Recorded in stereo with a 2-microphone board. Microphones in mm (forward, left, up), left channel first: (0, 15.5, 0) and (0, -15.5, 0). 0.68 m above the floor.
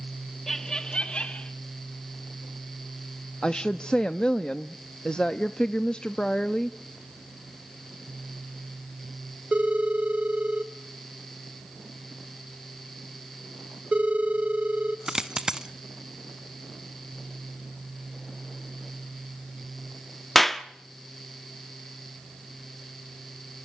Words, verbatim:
I should say a million. Is that your figure, Mister Brierly?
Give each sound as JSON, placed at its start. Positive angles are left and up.
{"t": 0.5, "sound": "laughter", "side_deg": 10, "distance_m": 0.8}
{"t": 3.4, "sound": "a woman speaking", "side_deg": 30, "distance_m": 0.6}
{"t": 9.5, "sound": "a phone ringing", "side_deg": -45, "distance_m": 1.3}
{"t": 15.1, "sound": "a dropped coin", "side_deg": -20, "distance_m": 0.8}
{"t": 20.4, "sound": "a clap", "side_deg": 5, "distance_m": 0.7}